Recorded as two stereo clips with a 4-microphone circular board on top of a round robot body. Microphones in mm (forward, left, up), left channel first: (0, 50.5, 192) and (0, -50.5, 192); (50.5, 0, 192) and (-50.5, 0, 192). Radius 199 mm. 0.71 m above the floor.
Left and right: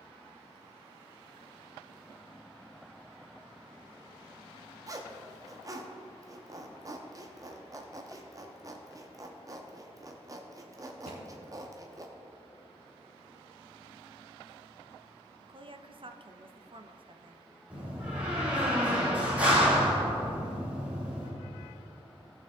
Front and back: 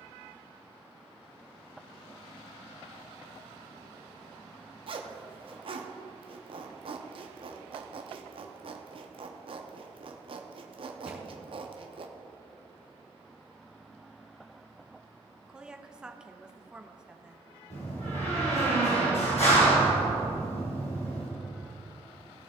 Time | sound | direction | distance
4.9 | a zipper | 145° right | 0.8 m
11.1 | a thud | 100° right | 2 m
15.5 | a woman speaking | 100° right | 0.9 m
17.7 | a door slam | 15° right | 3.5 m